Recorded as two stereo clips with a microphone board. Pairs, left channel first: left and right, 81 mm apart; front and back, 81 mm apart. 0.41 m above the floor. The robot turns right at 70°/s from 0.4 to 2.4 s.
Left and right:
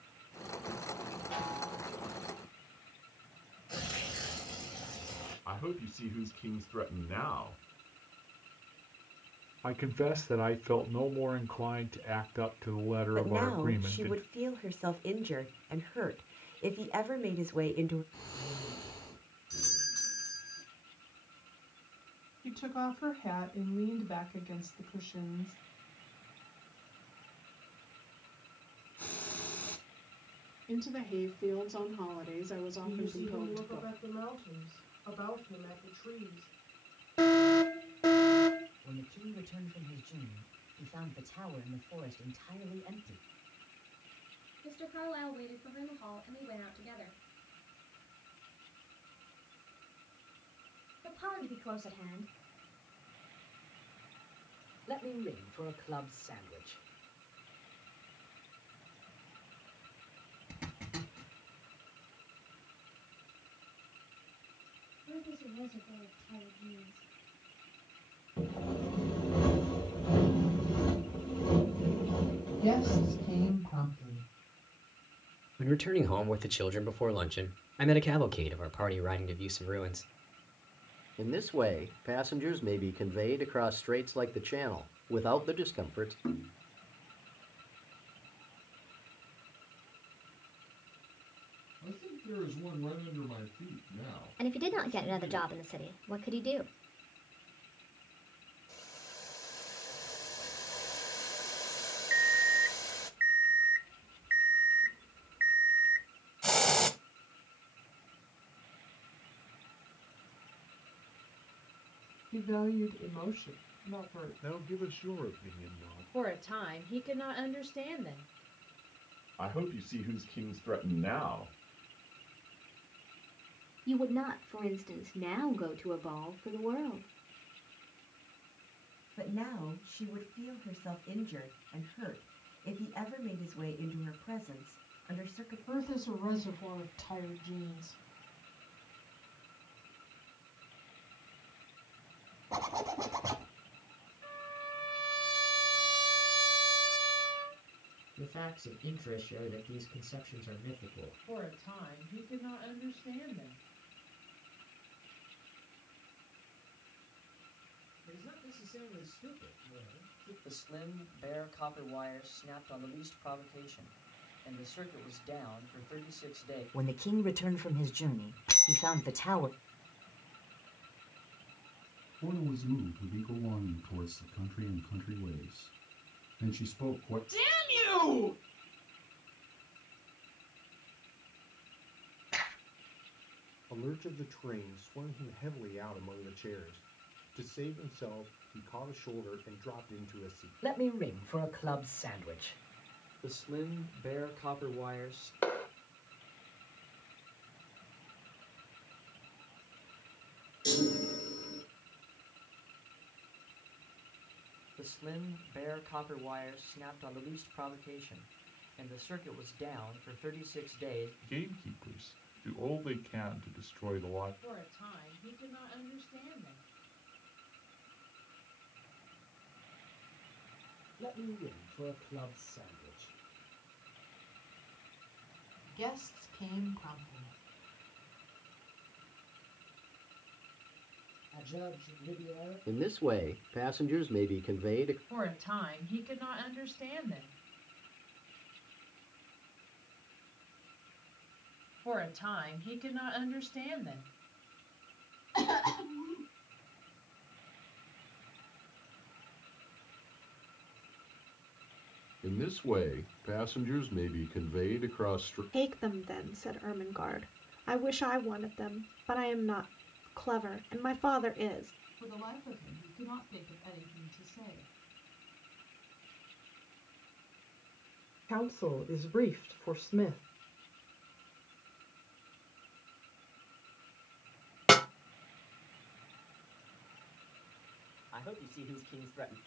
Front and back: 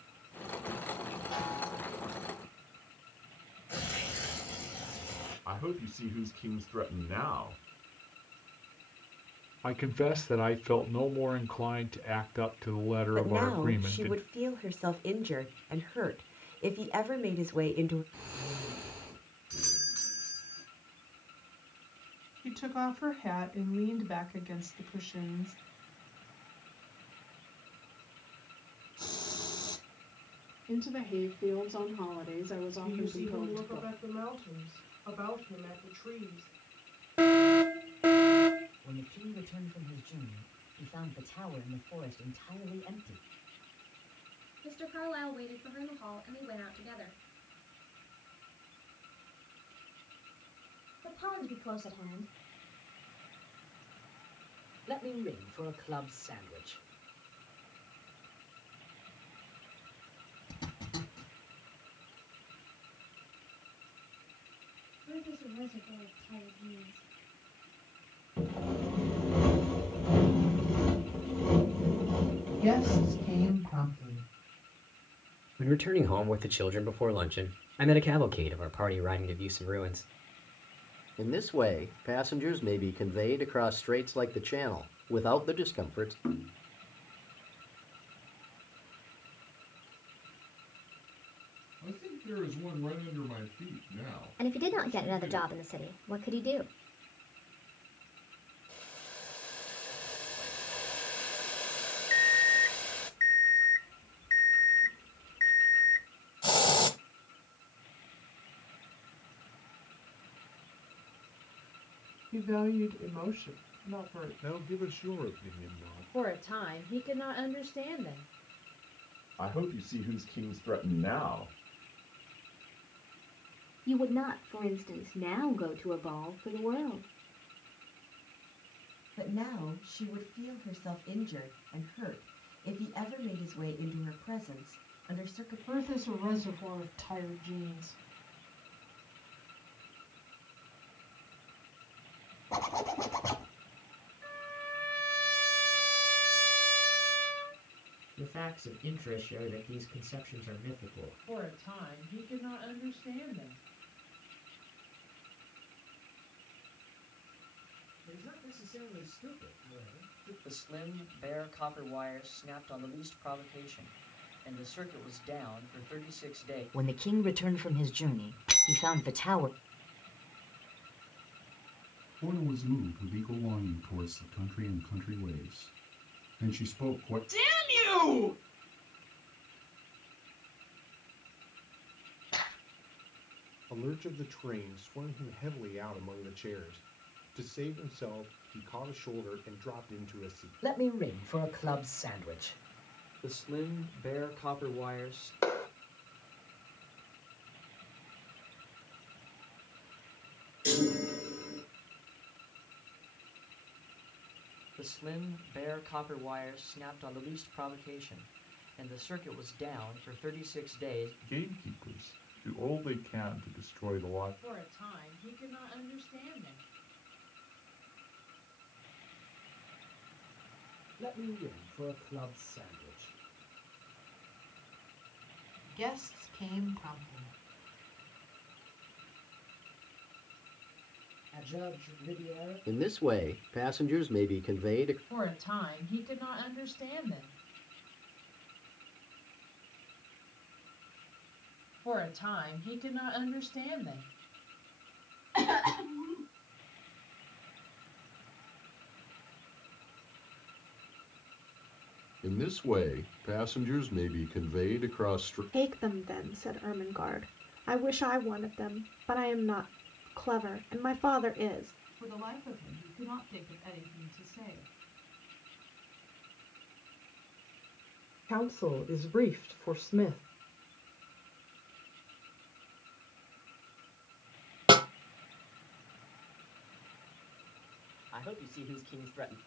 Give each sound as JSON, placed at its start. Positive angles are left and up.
{"t": 1.3, "sound": "a snare drum", "azimuth_deg": 20, "distance_m": 4.5}
{"t": 3.7, "sound": "tearing paper", "azimuth_deg": 65, "distance_m": 4.0}
{"t": 5.5, "sound": "a man speaking", "azimuth_deg": 135, "distance_m": 1.8}
{"t": 9.6, "sound": "a man speaking", "azimuth_deg": -70, "distance_m": 0.9}
{"t": 13.2, "sound": "a woman speaking", "azimuth_deg": -135, "distance_m": 0.9}
{"t": 18.1, "sound": "snoring", "azimuth_deg": 115, "distance_m": 3.0}
{"t": 19.5, "sound": "a doorbell", "azimuth_deg": 110, "distance_m": 5.0}
{"t": 22.4, "sound": "a woman speaking", "azimuth_deg": 95, "distance_m": 3.0}
{"t": 29.0, "sound": "a hiss", "azimuth_deg": 20, "distance_m": 1.3}
{"t": 30.7, "sound": "a woman speaking", "azimuth_deg": 10, "distance_m": 1.3}
{"t": 32.8, "sound": "a woman speaking", "azimuth_deg": 105, "distance_m": 3.5}
{"t": 37.2, "sound": "an alarm", "azimuth_deg": 120, "distance_m": 1.4}
{"t": 38.8, "sound": "a man speaking", "azimuth_deg": -55, "distance_m": 2.5}
{"t": 44.6, "sound": "a woman speaking", "azimuth_deg": 80, "distance_m": 5.5}
{"t": 51.0, "sound": "a woman speaking", "azimuth_deg": -20, "distance_m": 2.5}
{"t": 54.9, "sound": "a man speaking", "azimuth_deg": 110, "distance_m": 1.2}
{"t": 60.5, "sound": "a zipper", "azimuth_deg": -15, "distance_m": 3.0}
{"t": 65.1, "sound": "a woman speaking", "azimuth_deg": 100, "distance_m": 7.5}
{"t": 68.4, "sound": "sawing", "azimuth_deg": 80, "distance_m": 4.5}
{"t": 72.5, "sound": "a woman speaking", "azimuth_deg": 100, "distance_m": 6.5}
{"t": 75.6, "sound": "a man speaking", "azimuth_deg": 165, "distance_m": 0.9}
{"t": 81.2, "sound": "a man speaking", "azimuth_deg": -45, "distance_m": 1.0}
{"t": 86.2, "sound": "knocking", "azimuth_deg": 60, "distance_m": 2.5}
{"t": 91.8, "sound": "a man speaking", "azimuth_deg": 105, "distance_m": 7.0}
{"t": 94.4, "sound": "a woman speaking", "azimuth_deg": 30, "distance_m": 1.0}
{"t": 98.7, "sound": "boiling", "azimuth_deg": 65, "distance_m": 1.1}
{"t": 102.1, "sound": "an alarm clock", "azimuth_deg": -25, "distance_m": 0.5}
{"t": 106.4, "sound": "a hiss", "azimuth_deg": 5, "distance_m": 0.7}
{"t": 112.3, "sound": "a woman speaking", "azimuth_deg": 120, "distance_m": 2.5}
{"t": 114.4, "sound": "a man speaking", "azimuth_deg": 35, "distance_m": 0.9}
{"t": 116.1, "sound": "a woman speaking", "azimuth_deg": -5, "distance_m": 1.0}
{"t": 119.4, "sound": "a man speaking", "azimuth_deg": 15, "distance_m": 1.6}
{"t": 123.9, "sound": "a woman speaking", "azimuth_deg": -10, "distance_m": 1.3}
{"t": 129.2, "sound": "a woman speaking", "azimuth_deg": 35, "distance_m": 2.5}
{"t": 135.7, "sound": "a woman speaking", "azimuth_deg": 115, "distance_m": 3.0}
{"t": 142.5, "sound": "a zipper", "azimuth_deg": -45, "distance_m": 1.2}
{"t": 144.2, "sound": "a trumpet", "azimuth_deg": 70, "distance_m": 4.5}
{"t": 148.2, "sound": "a man speaking", "azimuth_deg": 120, "distance_m": 4.0}
{"t": 151.3, "sound": "a woman speaking", "azimuth_deg": 85, "distance_m": 2.5}
{"t": 158.1, "sound": "a man speaking", "azimuth_deg": 60, "distance_m": 4.0}
{"t": 160.4, "sound": "a man speaking", "azimuth_deg": 80, "distance_m": 2.0}
{"t": 166.7, "sound": "a man speaking", "azimuth_deg": 65, "distance_m": 1.0}
{"t": 168.5, "sound": "a bell", "azimuth_deg": 100, "distance_m": 1.0}
{"t": 172.2, "sound": "a man speaking", "azimuth_deg": 100, "distance_m": 4.0}
{"t": 177.3, "sound": "a shout", "azimuth_deg": 80, "distance_m": 4.0}
{"t": 182.3, "sound": "a crack", "azimuth_deg": -10, "distance_m": 2.5}
{"t": 183.7, "sound": "a man speaking", "azimuth_deg": 95, "distance_m": 0.9}
{"t": 190.6, "sound": "a man speaking", "azimuth_deg": 35, "distance_m": 1.7}
{"t": 193.2, "sound": "a man speaking", "azimuth_deg": -55, "distance_m": 1.5}
{"t": 195.4, "sound": "a clap", "azimuth_deg": 35, "distance_m": 1.0}
{"t": 200.6, "sound": "a chime", "azimuth_deg": 115, "distance_m": 6.5}
{"t": 204.8, "sound": "a man speaking", "azimuth_deg": -125, "distance_m": 1.2}
{"t": 211.2, "sound": "a man speaking", "azimuth_deg": 10, "distance_m": 1.5}
{"t": 214.4, "sound": "a woman speaking", "azimuth_deg": 90, "distance_m": 3.5}
{"t": 221.0, "sound": "a man speaking", "azimuth_deg": 120, "distance_m": 4.0}
{"t": 225.7, "sound": "a woman speaking", "azimuth_deg": 105, "distance_m": 2.5}
{"t": 231.3, "sound": "a man speaking", "azimuth_deg": 110, "distance_m": 6.5}
{"t": 232.7, "sound": "a man speaking", "azimuth_deg": -120, "distance_m": 0.8}
{"t": 235.1, "sound": "a woman speaking", "azimuth_deg": -15, "distance_m": 3.5}
{"t": 241.8, "sound": "a woman speaking", "azimuth_deg": -5, "distance_m": 2.5}
{"t": 245.3, "sound": "a cough", "azimuth_deg": 110, "distance_m": 3.0}
{"t": 252.2, "sound": "a man speaking", "azimuth_deg": 60, "distance_m": 1.1}
{"t": 255.5, "sound": "a woman speaking", "azimuth_deg": 180, "distance_m": 0.8}
{"t": 262.0, "sound": "a woman speaking", "azimuth_deg": 115, "distance_m": 3.5}
{"t": 268.3, "sound": "a woman speaking", "azimuth_deg": 45, "distance_m": 1.1}
{"t": 274.7, "sound": "a snare drum", "azimuth_deg": 175, "distance_m": 0.5}
{"t": 278.1, "sound": "a man speaking", "azimuth_deg": 60, "distance_m": 1.3}